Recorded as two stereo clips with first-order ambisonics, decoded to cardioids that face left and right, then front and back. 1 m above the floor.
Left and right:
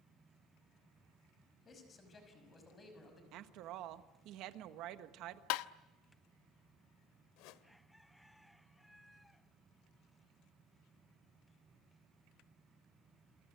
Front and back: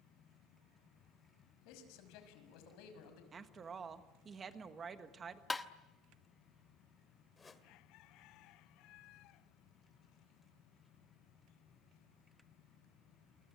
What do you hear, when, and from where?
1.6 s a man speaking: 20° left, 5.5 m; by 3.2 s 15° left, 6 m
3.3 s a woman speaking: 115° right, 1.4 m
5.5 s tapping: 80° left, 0.8 m
7.4 s a whoosh: 75° left, 1.7 m